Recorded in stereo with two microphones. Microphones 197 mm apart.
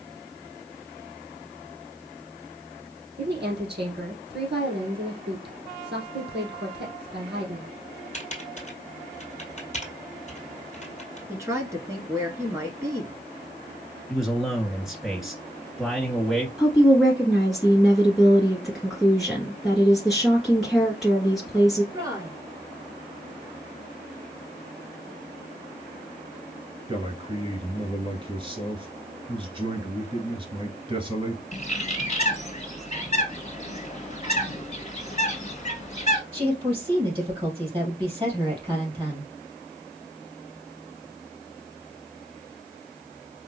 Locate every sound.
3.2 s a woman speaking: 65° right (ahead or behind), 3.5 m
8.1 s typing on a keyboard: 40° left (ahead or behind), 1.4 m
11.3 s a woman speaking: 15° right (ahead or behind), 1.2 m
14.1 s a man speaking: centre (ahead or behind), 1.4 m
16.6 s a woman speaking: centre (ahead or behind), 1.5 m
21.9 s a woman speaking: 20° right (ahead or behind), 2 m
26.9 s a man speaking: 30° right (ahead or behind), 1.4 m
31.5 s a bird: 35° left (ahead or behind), 1.3 m
36.3 s a woman speaking: 30° right (ahead or behind), 3 m